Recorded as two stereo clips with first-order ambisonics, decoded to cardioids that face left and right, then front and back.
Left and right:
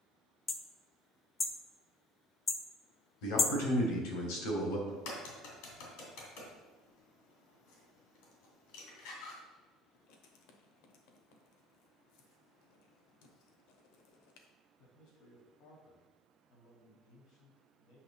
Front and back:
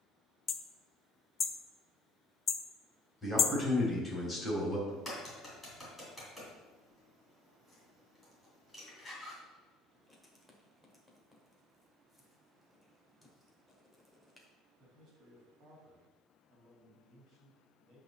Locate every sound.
0.5 s hammering: 40° left, 0.5 m
3.2 s a man speaking: 80° left, 2.5 m
4.9 s a crack: 85° left, 3 m
9.9 s writing: 85° left, 1.3 m
14.8 s a man speaking: 125° left, 3 m